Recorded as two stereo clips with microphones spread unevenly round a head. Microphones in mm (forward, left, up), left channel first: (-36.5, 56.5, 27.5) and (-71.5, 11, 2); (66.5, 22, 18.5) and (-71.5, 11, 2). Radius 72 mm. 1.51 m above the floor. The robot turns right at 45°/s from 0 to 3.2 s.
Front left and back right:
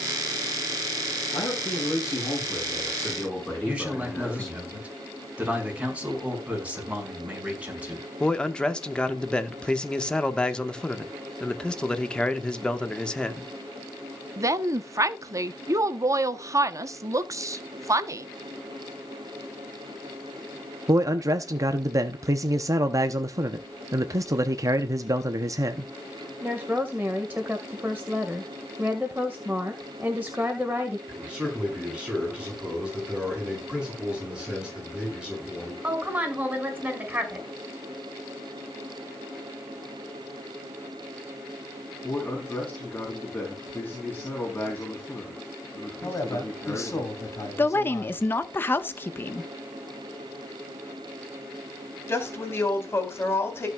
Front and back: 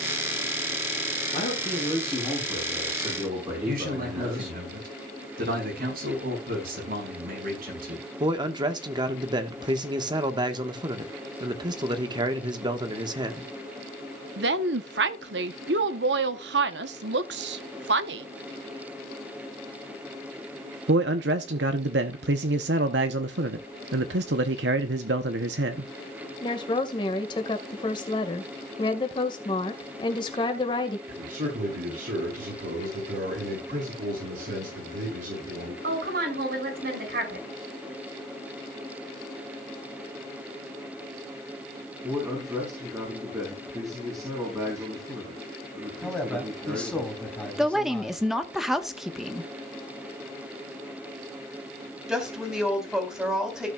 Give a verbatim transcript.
I don't feel really too home for it here, said the old lady. You shall let nothing of it, that either counsel or post that Marmion may reach him to. The boy undressed and got into bed, placing his saddlebags on the foot of it, and the pistol that he carried in his belt under his hand. Then, frankly, your Royal Highness looks funny. The boy undressed and got into bed, placing his saddlebags on the foot of it, and the pistol that he carried in his belt under his hand. Nurse Rosemary took up the first letter, read the postmark, and described the writing. It would certainly be absurd to suppose that there are any principles in the sense that babies are born. Oh, come on, Holman, let's mend the carpet. The boy undressed and got into bed, placing his saddlebags on the foot of it. However, he saw that the wedding is not the housekeeping. Just when the old folks are all taken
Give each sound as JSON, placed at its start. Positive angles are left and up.
{"t": 1.3, "sound": "a man speaking", "azimuth_deg": 45, "distance_m": 5.5}
{"t": 3.6, "sound": "a man speaking", "azimuth_deg": 165, "distance_m": 5.0}
{"t": 8.2, "sound": "a man speaking", "azimuth_deg": 125, "distance_m": 1.5}
{"t": 14.4, "sound": "a woman speaking", "azimuth_deg": -160, "distance_m": 1.1}
{"t": 20.9, "sound": "a man speaking", "azimuth_deg": -160, "distance_m": 0.9}
{"t": 26.4, "sound": "a woman speaking", "azimuth_deg": -55, "distance_m": 1.9}
{"t": 31.1, "sound": "a man speaking", "azimuth_deg": 155, "distance_m": 9.5}
{"t": 35.8, "sound": "a woman speaking", "azimuth_deg": 165, "distance_m": 6.5}
{"t": 42.0, "sound": "a man speaking", "azimuth_deg": 115, "distance_m": 4.0}
{"t": 46.0, "sound": "a man speaking", "azimuth_deg": 90, "distance_m": 3.5}
{"t": 47.6, "sound": "a woman speaking", "azimuth_deg": 95, "distance_m": 1.4}
{"t": 52.1, "sound": "a woman speaking", "azimuth_deg": 100, "distance_m": 3.5}